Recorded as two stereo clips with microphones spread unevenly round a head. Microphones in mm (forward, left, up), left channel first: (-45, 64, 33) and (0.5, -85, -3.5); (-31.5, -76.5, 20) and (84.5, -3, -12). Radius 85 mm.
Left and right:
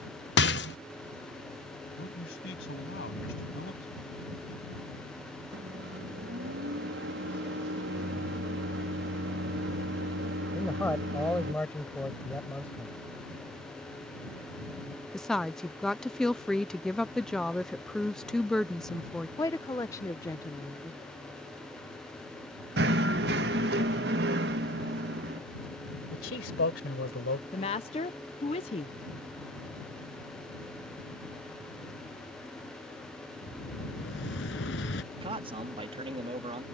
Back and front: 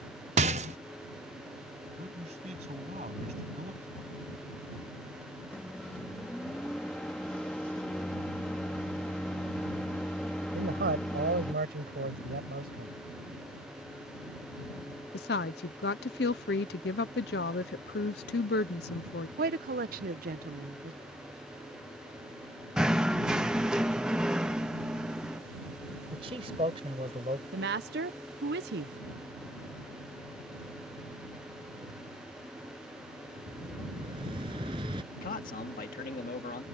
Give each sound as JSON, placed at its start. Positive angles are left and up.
{"t": 0.4, "sound": "a rattle", "azimuth_deg": 80}
{"t": 2.0, "sound": "a man speaking", "azimuth_deg": 90}
{"t": 5.5, "sound": "a microwave", "azimuth_deg": -65}
{"t": 10.5, "sound": "a man speaking", "azimuth_deg": 25}
{"t": 15.1, "sound": "a woman speaking", "azimuth_deg": -165}
{"t": 19.4, "sound": "a woman speaking", "azimuth_deg": 50}
{"t": 22.8, "sound": "knocking", "azimuth_deg": -60}
{"t": 26.1, "sound": "a man speaking", "azimuth_deg": 95}
{"t": 27.5, "sound": "a woman speaking", "azimuth_deg": 55}
{"t": 33.5, "sound": "an explosion", "azimuth_deg": 100}
{"t": 35.1, "sound": "a man speaking", "azimuth_deg": -130}